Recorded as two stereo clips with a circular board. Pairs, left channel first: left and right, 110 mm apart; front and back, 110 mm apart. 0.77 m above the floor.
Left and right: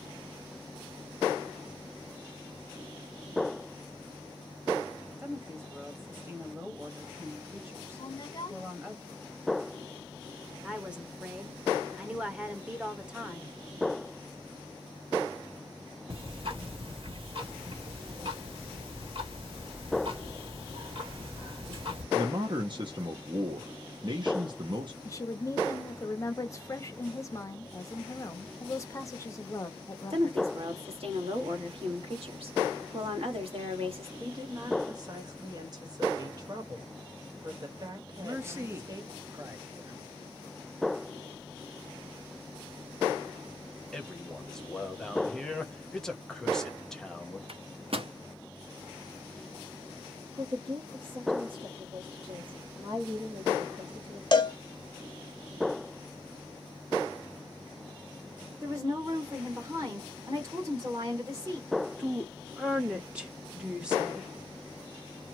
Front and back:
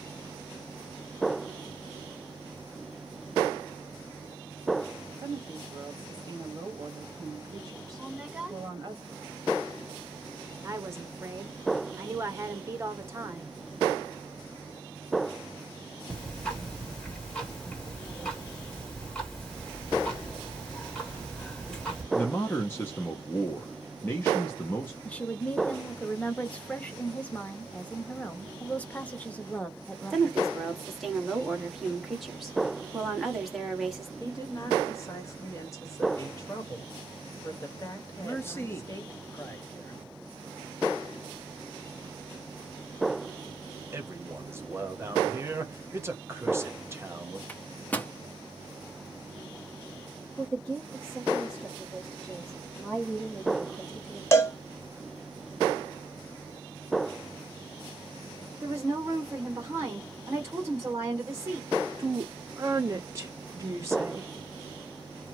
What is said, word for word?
Some of these worlds sustain a low order of human creatures. Omega? While on others. I wasn't afraid. I knew I had him beat all the time. In a modern system of war, nations the most... She would meet them with a remembrance fresh in his mind, as in her own, of those passages of love that love. Some of these worlds sustain a low order of human creatures, while on others there are races we did not precisely anticipate trouble, but the fact had Mercy. Escaped pride here. Everyone is well down here. It's a cursed town. For the gift of second instructor goes to Joseph, my reading will be requested to the There was no room for him behind, and I told him to lie under the seat. To earn it, do you say?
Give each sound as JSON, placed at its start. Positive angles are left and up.
{"t": 5.2, "sound": "a woman speaking", "azimuth_deg": -150, "distance_m": 1.3}
{"t": 8.0, "sound": "a woman speaking", "azimuth_deg": 100, "distance_m": 0.6}
{"t": 10.6, "sound": "a woman speaking", "azimuth_deg": -160, "distance_m": 0.8}
{"t": 16.1, "sound": "ticking", "azimuth_deg": -80, "distance_m": 1.5}
{"t": 22.1, "sound": "a man speaking", "azimuth_deg": -65, "distance_m": 0.7}
{"t": 25.1, "sound": "a woman speaking", "azimuth_deg": 65, "distance_m": 0.7}
{"t": 30.1, "sound": "a woman speaking", "azimuth_deg": -90, "distance_m": 1.6}
{"t": 34.2, "sound": "a woman speaking", "azimuth_deg": -50, "distance_m": 1.4}
{"t": 38.1, "sound": "a man speaking", "azimuth_deg": -45, "distance_m": 0.8}
{"t": 43.9, "sound": "a man speaking", "azimuth_deg": 165, "distance_m": 0.8}
{"t": 47.5, "sound": "a microwave", "azimuth_deg": -75, "distance_m": 0.6}
{"t": 50.4, "sound": "a woman speaking", "azimuth_deg": -80, "distance_m": 1.2}
{"t": 54.3, "sound": "a cowbell", "azimuth_deg": 60, "distance_m": 0.7}
{"t": 58.6, "sound": "a woman speaking", "azimuth_deg": -130, "distance_m": 1.2}
{"t": 62.0, "sound": "a woman speaking", "azimuth_deg": -160, "distance_m": 0.7}